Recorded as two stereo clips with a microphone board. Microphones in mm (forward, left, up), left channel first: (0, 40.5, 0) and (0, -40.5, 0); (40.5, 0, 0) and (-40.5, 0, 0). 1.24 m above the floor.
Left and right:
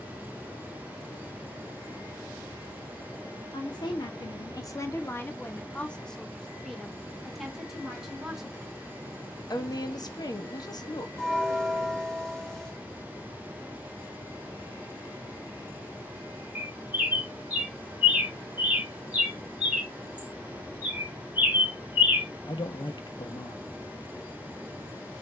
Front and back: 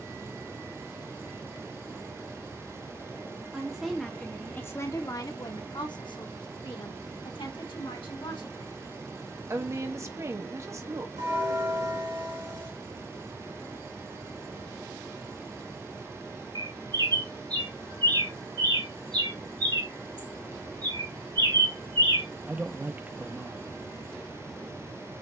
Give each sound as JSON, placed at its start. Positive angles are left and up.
{"t": 3.5, "sound": "a woman speaking", "azimuth_deg": 105, "distance_m": 0.8}
{"t": 9.5, "sound": "a woman speaking", "azimuth_deg": 125, "distance_m": 1.0}
{"t": 11.2, "sound": "a bell", "azimuth_deg": 170, "distance_m": 2.0}
{"t": 16.6, "sound": "a bird", "azimuth_deg": -160, "distance_m": 2.0}
{"t": 22.5, "sound": "a man speaking", "azimuth_deg": 110, "distance_m": 0.8}